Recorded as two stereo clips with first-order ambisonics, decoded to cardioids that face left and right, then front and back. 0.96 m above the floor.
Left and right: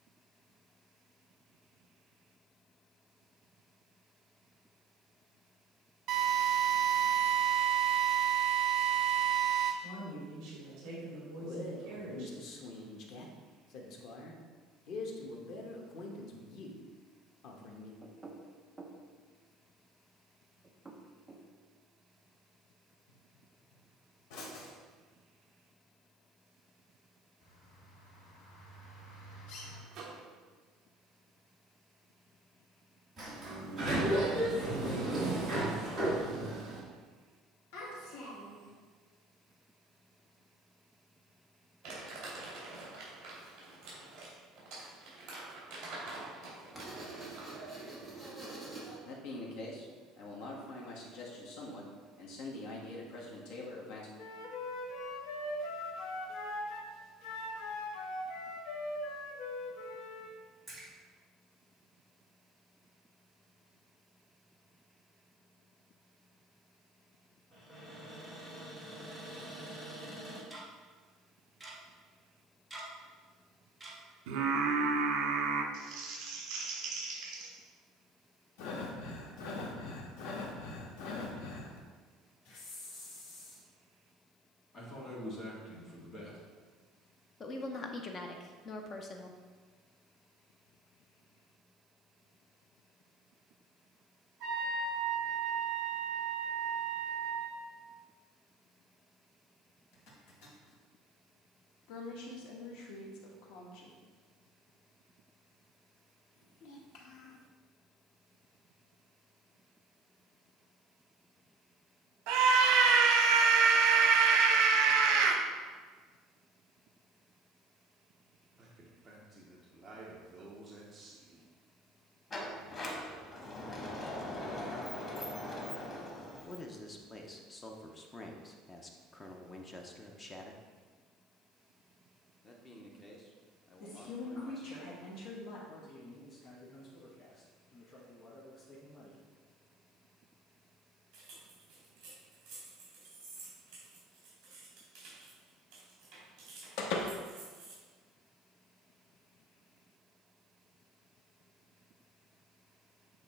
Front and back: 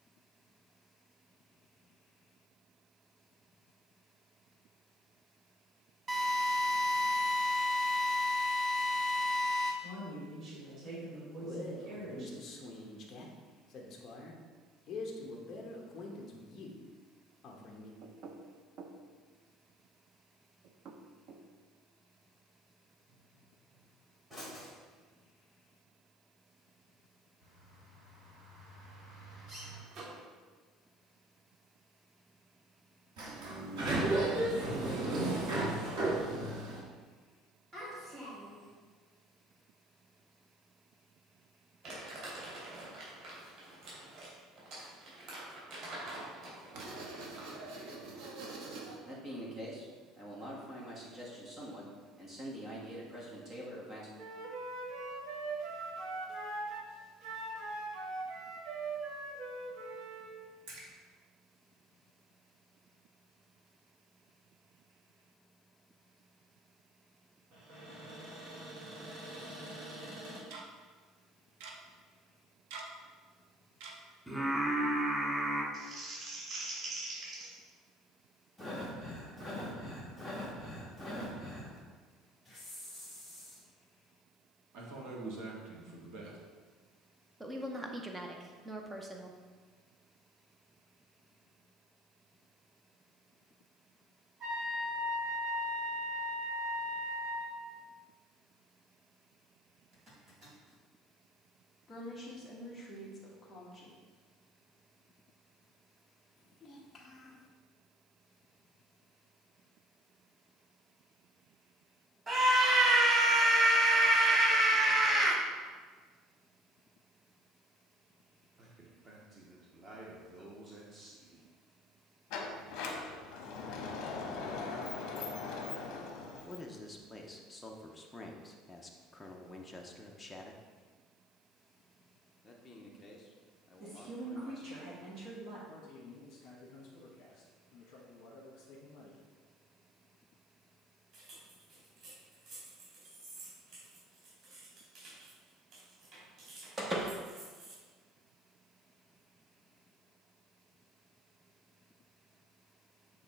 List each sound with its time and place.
6.1 s a drill: 125° right, 1.1 m
9.8 s a woman speaking: 135° right, 2.5 m
11.4 s a man speaking: 55° left, 1.0 m
18.0 s knocking: 170° right, 0.6 m
23.1 s a pop: 95° left, 1.6 m
27.4 s a bird: 110° left, 2.5 m
29.9 s a microwave: 140° right, 1.1 m
33.2 s a sliding door: 170° right, 2.5 m
37.7 s a child speaking: 100° left, 1.7 m
41.8 s crumpling: 140° right, 3 m
46.7 s writing: straight behind, 1.2 m
49.0 s a man speaking: 110° left, 1.5 m
54.2 s a flute: 125° left, 0.8 m
60.7 s a splash: 175° right, 2.5 m
67.5 s a cupboard door: 165° left, 2.5 m
70.5 s ticking: 175° right, 0.9 m
74.3 s singing: 95° right, 1.0 m
75.7 s crumpling: 120° right, 2 m
78.6 s breathing: 90° left, 1.1 m
82.5 s a hiss: 95° left, 2.5 m
84.7 s a man speaking: 155° left, 1.7 m
87.4 s a woman speaking: 105° left, 0.5 m
94.4 s a trumpet: 130° right, 3 m
99.9 s a zipper: 120° left, 1.9 m
101.9 s a woman speaking: 75° left, 1.3 m
106.4 s a child speaking: 70° left, 1.1 m
112.3 s a scream: 105° right, 1.2 m
118.6 s a man speaking: 150° right, 0.8 m
122.3 s a sliding door: 25° left, 1.0 m
126.5 s a man speaking: 60° left, 0.5 m
132.4 s a man speaking: 45° left, 0.7 m
133.8 s a woman speaking: 125° left, 1.7 m
135.7 s a man speaking: 25° left, 1.1 m
141.1 s keys jangling: 130° right, 3 m
146.8 s a door slam: 100° left, 0.8 m